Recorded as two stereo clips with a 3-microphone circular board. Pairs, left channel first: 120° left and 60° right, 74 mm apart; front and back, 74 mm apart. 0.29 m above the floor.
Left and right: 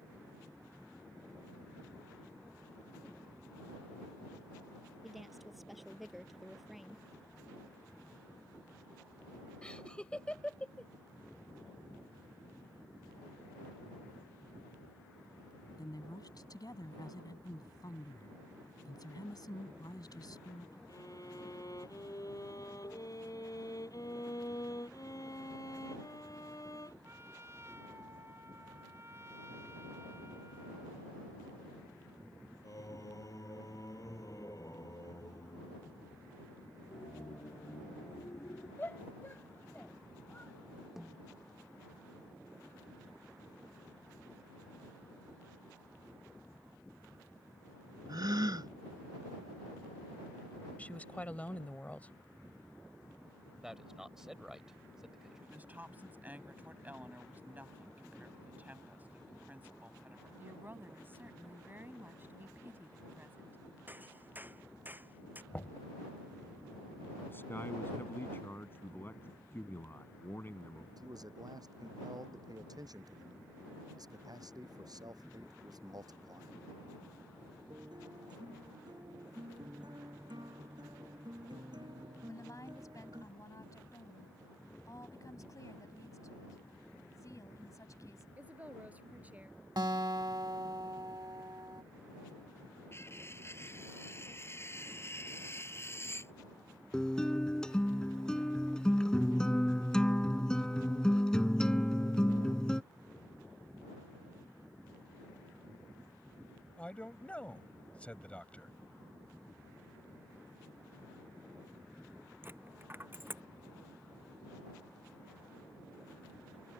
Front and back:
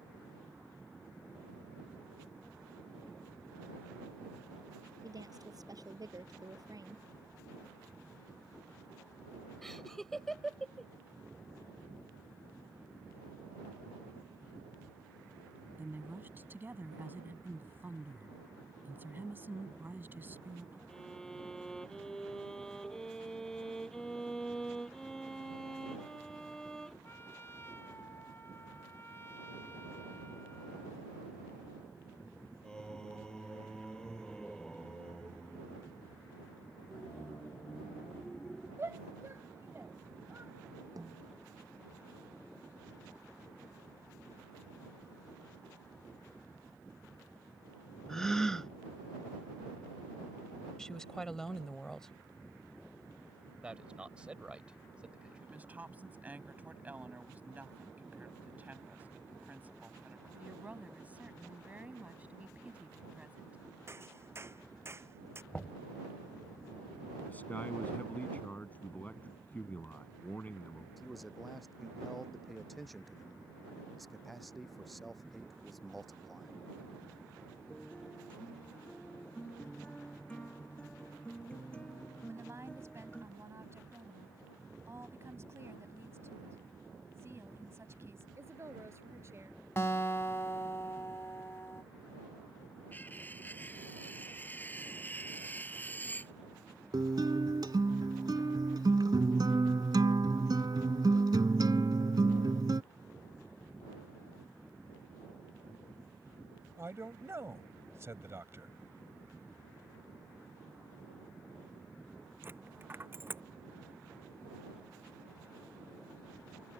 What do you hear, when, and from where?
5.0 s a woman speaking: 150° right
9.6 s laughter: 75° left
15.8 s a woman speaking: 120° left
20.9 s a violin: 80° left
27.0 s a trumpet: 35° right
32.6 s singing: 80° left
38.8 s a shout: 160° left
41.0 s a snare drum: 145° right
48.1 s a gasp: 85° right
50.8 s a woman speaking: 75° left
53.6 s a man speaking: 135° right
55.4 s a woman speaking: 120° right
60.4 s a woman speaking: 115° right
63.9 s hammering: 125° right
65.5 s knocking: 65° left
67.3 s a man speaking: 65° left
71.0 s a man speaking: 90° right
77.7 s a guitar: 75° right
82.2 s a woman speaking: 140° left
88.4 s a woman speaking: 130° right
89.8 s a guitar: 50° right
92.9 s cutlery clinking: 65° left
96.9 s a guitar: 160° right
106.8 s a man speaking: straight behind
112.4 s a dropped coin: 120° right